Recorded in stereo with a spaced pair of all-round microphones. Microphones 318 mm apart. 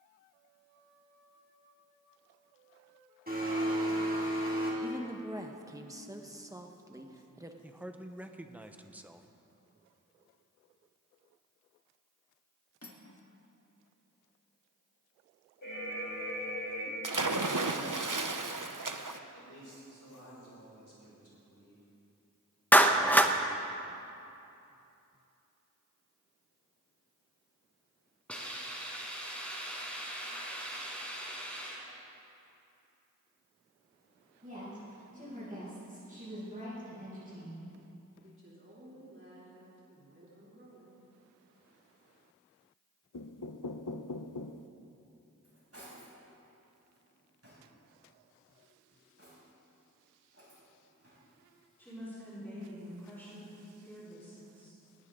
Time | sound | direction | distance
3.3 | a blender | 30° right (ahead or behind) | 3.5 m
4.8 | a woman speaking | 10° right (ahead or behind) | 1.2 m
7.6 | a man speaking | 5° right (ahead or behind) | 0.9 m
12.8 | cutlery clinking | 45° left (ahead or behind) | 1.5 m
15.6 | an alarm | 75° left (ahead or behind) | 3 m
17.0 | a splash | 75° right (ahead or behind) | 0.8 m
19.3 | a man speaking | 80° left | 7 m
22.7 | a clap | 5° left (ahead or behind) | 0.8 m
28.3 | a hiss | 5° left (ahead or behind) | 3 m
34.4 | a woman speaking | 25° right (ahead or behind) | 6.5 m
38.2 | a woman speaking | 40° right (ahead or behind) | 3 m
43.1 | knocking | 75° left (ahead or behind) | 0.6 m
45.4 | cutlery clinking | 50° right (ahead or behind) | 5.5 m
51.8 | a woman speaking | 5° left (ahead or behind) | 4 m